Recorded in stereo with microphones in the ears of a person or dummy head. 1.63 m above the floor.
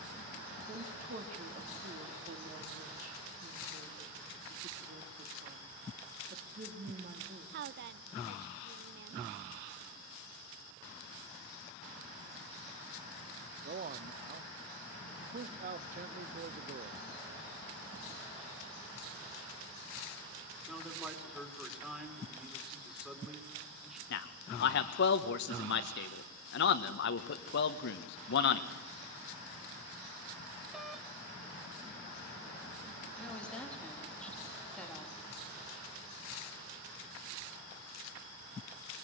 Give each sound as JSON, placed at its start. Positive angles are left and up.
{"t": 0.7, "sound": "a woman speaking", "side_deg": -45, "distance_m": 2.5}
{"t": 7.5, "sound": "a woman speaking", "side_deg": -55, "distance_m": 0.7}
{"t": 13.6, "sound": "a man speaking", "side_deg": -45, "distance_m": 0.6}
{"t": 20.6, "sound": "a man speaking", "side_deg": -5, "distance_m": 3.0}
{"t": 24.1, "sound": "a man speaking", "side_deg": 65, "distance_m": 1.3}
{"t": 30.7, "sound": "a doorbell", "side_deg": -5, "distance_m": 1.6}
{"t": 33.2, "sound": "a woman speaking", "side_deg": 10, "distance_m": 3.0}